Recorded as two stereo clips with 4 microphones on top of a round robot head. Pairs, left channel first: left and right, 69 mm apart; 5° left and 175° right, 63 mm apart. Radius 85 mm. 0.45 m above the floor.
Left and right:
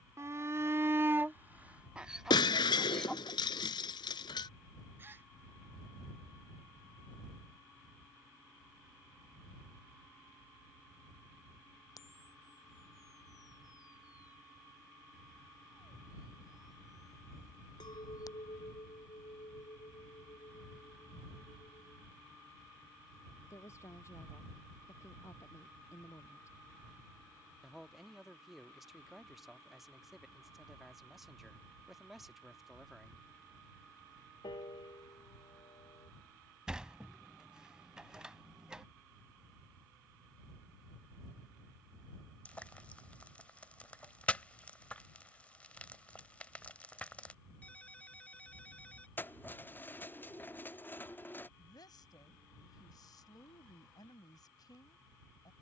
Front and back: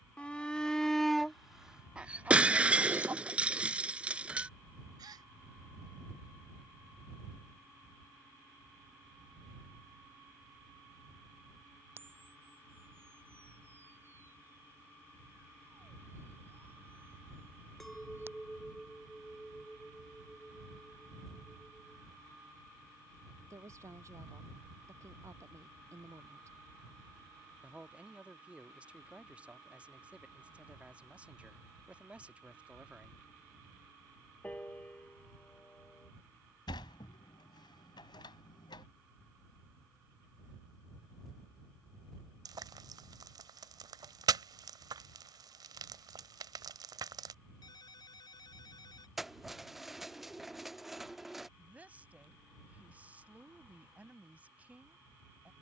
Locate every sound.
0.2 s a shout: 60° right; by 3.3 s 165° left
2.3 s breaking glass: 115° left
5.0 s a gasp: 150° right
12.0 s a camera shutter: 130° left
17.8 s a clink: 95° left
23.5 s a woman speaking: 145° left
27.6 s a man speaking: 165° right
34.4 s a piano: 75° left
36.7 s a sliding door: 10° right
42.5 s frying: 165° left
47.6 s a ringtone: 20° left
49.2 s keys jangling: 105° left
51.6 s a woman speaking: 120° left